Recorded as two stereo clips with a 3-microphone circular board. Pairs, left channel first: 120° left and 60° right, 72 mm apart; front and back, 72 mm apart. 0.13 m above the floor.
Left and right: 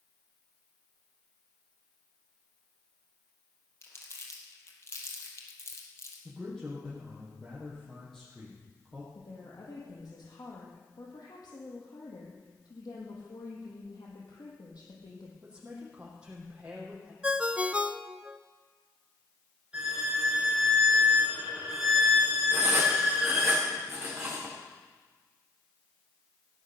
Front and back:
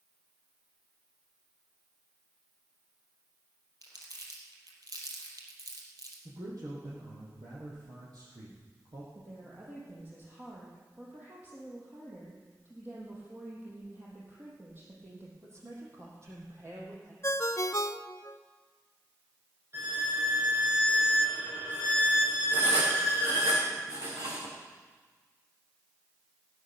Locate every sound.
3.8 s crumpling: 165° left, 3.5 m
6.2 s a man speaking: 155° right, 5 m
9.2 s a woman speaking: 125° left, 4.5 m
15.4 s a woman speaking: 135° right, 5 m
17.2 s a ringtone: 5° left, 0.6 m
19.7 s a violin: 135° right, 5.5 m
22.5 s writing: 145° right, 5 m